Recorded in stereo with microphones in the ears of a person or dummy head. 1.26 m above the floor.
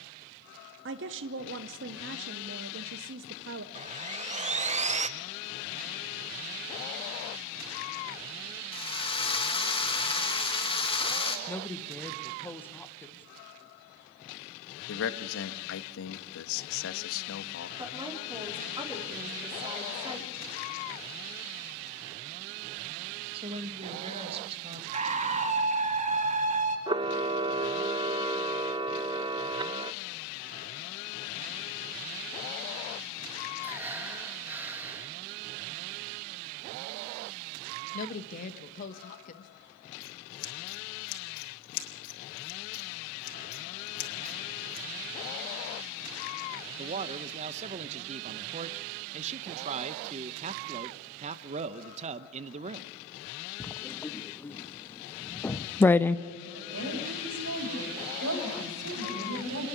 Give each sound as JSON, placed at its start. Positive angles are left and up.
{"t": 0.8, "sound": "a woman speaking", "side_deg": -65, "distance_m": 0.8}
{"t": 3.8, "sound": "sawing", "side_deg": -35, "distance_m": 0.6}
{"t": 8.7, "sound": "a drill", "side_deg": 30, "distance_m": 1.2}
{"t": 11.5, "sound": "a woman speaking", "side_deg": 15, "distance_m": 1.1}
{"t": 14.9, "sound": "a man speaking", "side_deg": 80, "distance_m": 1.2}
{"t": 17.8, "sound": "a woman speaking", "side_deg": -20, "distance_m": 3.5}
{"t": 23.3, "sound": "a woman speaking", "side_deg": -35, "distance_m": 2.0}
{"t": 24.9, "sound": "a scream", "side_deg": -35, "distance_m": 2.0}
{"t": 26.9, "sound": "a camera shutter", "side_deg": -25, "distance_m": 0.5}
{"t": 33.6, "sound": "breathing", "side_deg": -10, "distance_m": 1.7}
{"t": 37.9, "sound": "a woman speaking", "side_deg": 45, "distance_m": 1.5}
{"t": 40.0, "sound": "scissors", "side_deg": 85, "distance_m": 3.0}
{"t": 46.8, "sound": "a man speaking", "side_deg": -35, "distance_m": 0.7}
{"t": 53.6, "sound": "writing", "side_deg": 10, "distance_m": 0.6}
{"t": 56.4, "sound": "a woman speaking", "side_deg": -85, "distance_m": 7.0}